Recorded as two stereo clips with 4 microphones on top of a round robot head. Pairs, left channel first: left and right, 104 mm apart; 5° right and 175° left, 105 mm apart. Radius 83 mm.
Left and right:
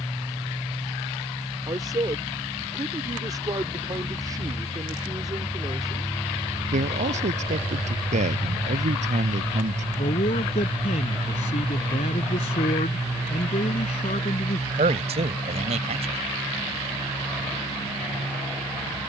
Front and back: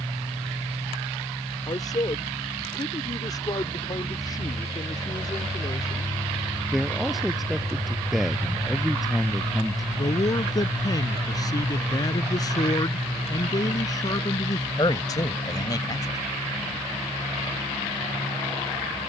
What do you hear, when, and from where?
1.7 s a man speaking: 45° right
6.7 s a man speaking: 95° right
10.0 s a man speaking: 50° left
14.8 s a man speaking: 65° right